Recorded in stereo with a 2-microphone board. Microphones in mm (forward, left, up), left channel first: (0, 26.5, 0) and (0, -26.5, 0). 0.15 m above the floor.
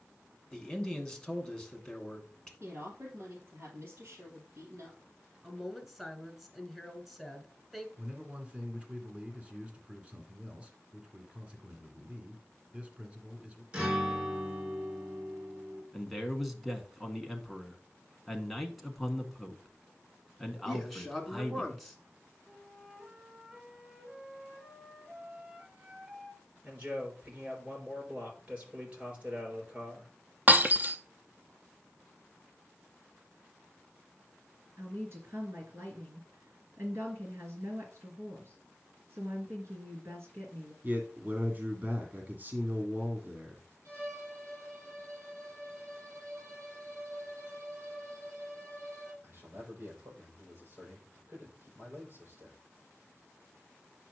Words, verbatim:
The Indians told us that there were... He had offered money to have Mister Sherwood beaten up. A moment's silence, and Harold said, they... Whenever one thing which we believe is used to prove something else, which we consequently believe, this principle is... And there was death on the Emperor, a night upon the Pope, and Alfred shot me once. And Joe, picking up one more block, desperately tossed it out of the car. I'll need to come like lightning, and Duncan has no extra horse, so I'm thinking you'd best get me. Yet when I drew back, I could see no wall there. I shall never be a footman, he was asserting. Who could keep my legs so stiff?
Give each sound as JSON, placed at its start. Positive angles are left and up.
{"t": 0.5, "sound": "a man speaking", "side_deg": 10, "distance_m": 1.7}
{"t": 2.6, "sound": "a woman speaking", "side_deg": -50, "distance_m": 3.0}
{"t": 5.4, "sound": "a woman speaking", "side_deg": -5, "distance_m": 1.5}
{"t": 8.0, "sound": "a man speaking", "side_deg": -25, "distance_m": 1.7}
{"t": 13.7, "sound": "a guitar", "side_deg": -20, "distance_m": 2.5}
{"t": 15.9, "sound": "a man speaking", "side_deg": 0, "distance_m": 1.2}
{"t": 20.6, "sound": "a man speaking", "side_deg": 5, "distance_m": 1.9}
{"t": 22.5, "sound": "a flute", "side_deg": -20, "distance_m": 2.5}
{"t": 26.6, "sound": "a man speaking", "side_deg": -30, "distance_m": 3.0}
{"t": 30.5, "sound": "breaking glass", "side_deg": -35, "distance_m": 0.7}
{"t": 34.8, "sound": "a woman speaking", "side_deg": -55, "distance_m": 2.5}
{"t": 40.8, "sound": "a man speaking", "side_deg": -35, "distance_m": 1.7}
{"t": 43.9, "sound": "a violin", "side_deg": -60, "distance_m": 5.0}
{"t": 49.2, "sound": "a man speaking", "side_deg": -50, "distance_m": 6.0}